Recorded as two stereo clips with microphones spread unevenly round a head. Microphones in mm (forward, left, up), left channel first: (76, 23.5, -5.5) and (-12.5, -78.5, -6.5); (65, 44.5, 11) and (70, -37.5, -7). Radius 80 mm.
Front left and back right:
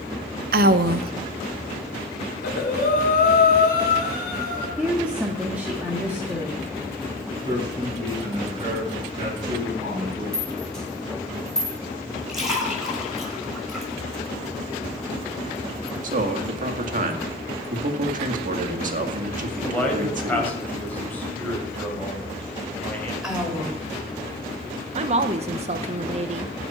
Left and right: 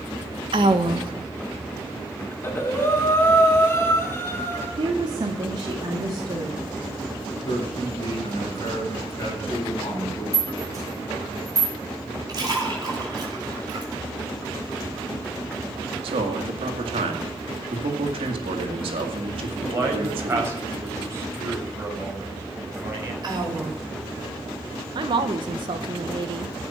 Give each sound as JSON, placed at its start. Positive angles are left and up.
{"t": 0.5, "sound": "a woman speaking", "azimuth_deg": -130, "distance_m": 0.9}
{"t": 2.3, "sound": "breathing", "azimuth_deg": 35, "distance_m": 3.0}
{"t": 4.8, "sound": "a woman speaking", "azimuth_deg": -50, "distance_m": 2.0}
{"t": 7.4, "sound": "a man speaking", "azimuth_deg": 165, "distance_m": 6.5}
{"t": 10.3, "sound": "a rattle", "azimuth_deg": -35, "distance_m": 8.0}
{"t": 12.3, "sound": "a splash", "azimuth_deg": -45, "distance_m": 6.5}
{"t": 16.0, "sound": "a man speaking", "azimuth_deg": -105, "distance_m": 2.0}
{"t": 19.6, "sound": "a man speaking", "azimuth_deg": -30, "distance_m": 5.5}
{"t": 23.2, "sound": "a woman speaking", "azimuth_deg": -45, "distance_m": 5.5}
{"t": 24.9, "sound": "a woman speaking", "azimuth_deg": -95, "distance_m": 1.1}